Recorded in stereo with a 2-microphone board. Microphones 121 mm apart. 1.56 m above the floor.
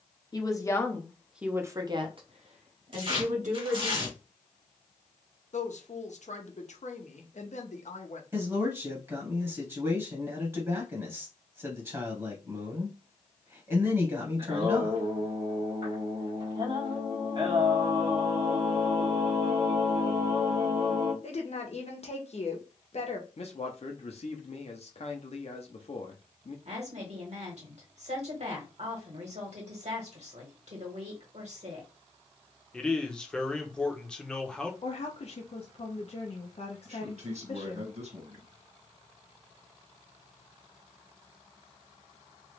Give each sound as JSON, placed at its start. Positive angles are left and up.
{"t": 0.3, "sound": "a woman speaking", "side_deg": 35, "distance_m": 1.0}
{"t": 2.9, "sound": "tearing paper", "side_deg": -45, "distance_m": 1.8}
{"t": 5.5, "sound": "a woman speaking", "side_deg": 70, "distance_m": 0.8}
{"t": 8.3, "sound": "a man speaking", "side_deg": -25, "distance_m": 1.1}
{"t": 14.4, "sound": "singing", "side_deg": -40, "distance_m": 1.4}
{"t": 21.2, "sound": "a woman speaking", "side_deg": 55, "distance_m": 0.9}
{"t": 23.4, "sound": "a man speaking", "side_deg": 55, "distance_m": 0.7}
{"t": 26.6, "sound": "a woman speaking", "side_deg": -60, "distance_m": 1.6}
{"t": 32.7, "sound": "a man speaking", "side_deg": 5, "distance_m": 0.8}
{"t": 34.8, "sound": "a woman speaking", "side_deg": 55, "distance_m": 0.6}
{"t": 36.9, "sound": "a man speaking", "side_deg": -65, "distance_m": 1.9}